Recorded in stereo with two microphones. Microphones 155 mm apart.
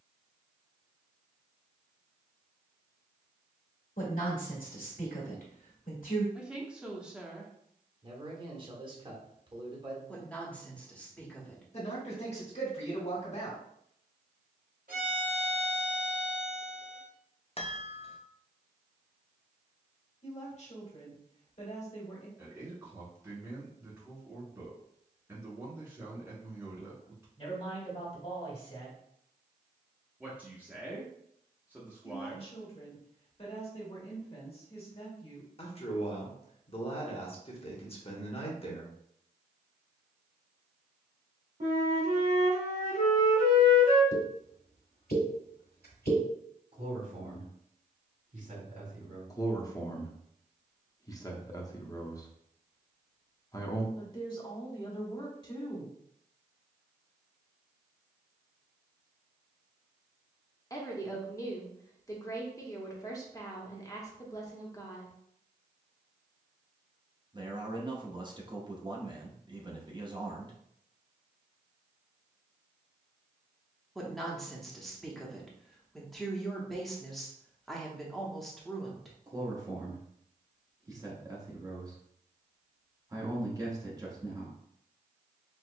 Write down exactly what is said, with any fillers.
What nonsense to speak of it, when through I think so, sir. Never again shall this cup, polluted by the What nonsense to speak of it. The doctor thinks it's good for you to walk about. He left children, but as they were in At eight o'clock they manned the twelve-oared boat, and the one they found at Munota with Never mind about the ball, he said. "What do you say?" said the He left squire. children, but as they were infants, his nephew After a while, the lad asked if they could spend the night there. Chloroform, he said as he rose. Chloroform, he said as he rose. I only But there's all the other work, too. Ever the oak knew, the grave figure would first bow and ask the blessing of God. There are enough of us to cope with one man, even if he is armed. What nonsense to speak of it, when through your baseness I have been almost ruined. Chloroform, he said as he rose. I only guessed it just now.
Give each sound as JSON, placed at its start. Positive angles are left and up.
{"t": 4.0, "sound": "a woman speaking", "side_deg": 65, "distance_m": 1.4}
{"t": 6.3, "sound": "a woman speaking", "side_deg": -5, "distance_m": 0.7}
{"t": 8.0, "sound": "a man speaking", "side_deg": -30, "distance_m": 1.0}
{"t": 10.1, "sound": "a woman speaking", "side_deg": 10, "distance_m": 1.0}
{"t": 11.7, "sound": "a man speaking", "side_deg": 45, "distance_m": 1.7}
{"t": 14.9, "sound": "a violin", "side_deg": -65, "distance_m": 1.4}
{"t": 17.6, "sound": "a chime", "side_deg": 40, "distance_m": 0.6}
{"t": 20.2, "sound": "a woman speaking", "side_deg": 50, "distance_m": 1.5}
{"t": 22.4, "sound": "a man speaking", "side_deg": -20, "distance_m": 1.7}
{"t": 27.4, "sound": "a man speaking", "side_deg": 40, "distance_m": 1.6}
{"t": 30.2, "sound": "a man speaking", "side_deg": -10, "distance_m": 0.7}
{"t": 32.0, "sound": "a woman speaking", "side_deg": 40, "distance_m": 1.7}
{"t": 35.6, "sound": "a man speaking", "side_deg": 40, "distance_m": 1.0}
{"t": 41.6, "sound": "a flute", "side_deg": -65, "distance_m": 1.6}
{"t": 44.1, "sound": "a pop", "side_deg": 80, "distance_m": 1.4}
{"t": 46.7, "sound": "a man speaking", "side_deg": -55, "distance_m": 1.9}
{"t": 49.3, "sound": "a man speaking", "side_deg": 20, "distance_m": 0.7}
{"t": 54.0, "sound": "a woman speaking", "side_deg": 30, "distance_m": 1.6}
{"t": 60.7, "sound": "a woman speaking", "side_deg": 20, "distance_m": 0.9}
{"t": 67.3, "sound": "a man speaking", "side_deg": -30, "distance_m": 0.7}
{"t": 74.0, "sound": "a woman speaking", "side_deg": 0, "distance_m": 0.8}
{"t": 79.3, "sound": "a man speaking", "side_deg": -20, "distance_m": 0.9}